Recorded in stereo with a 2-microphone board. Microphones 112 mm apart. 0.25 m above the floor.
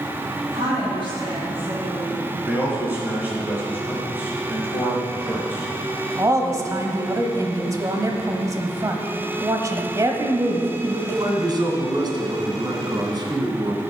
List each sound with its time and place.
0.5 s a woman speaking: 45° right (ahead or behind), 4.5 m; by 2.2 s 50° right (ahead or behind), 2.5 m
2.5 s a man speaking: 20° right (ahead or behind), 3 m
6.2 s a woman speaking: 30° right (ahead or behind), 1.1 m
10.8 s a man speaking: 40° right (ahead or behind), 1.9 m